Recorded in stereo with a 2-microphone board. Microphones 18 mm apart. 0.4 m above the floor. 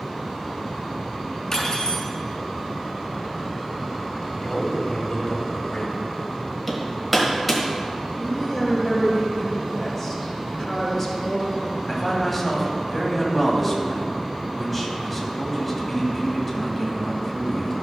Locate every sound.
1.5 s cutlery clinking: 35° left (ahead or behind), 2.5 m
4.4 s a man speaking: 30° left (ahead or behind), 1.8 m
6.7 s hammering: centre (ahead or behind), 1.6 m
8.2 s a woman speaking: 5° left (ahead or behind), 2 m
11.9 s a man speaking: 5° right (ahead or behind), 2 m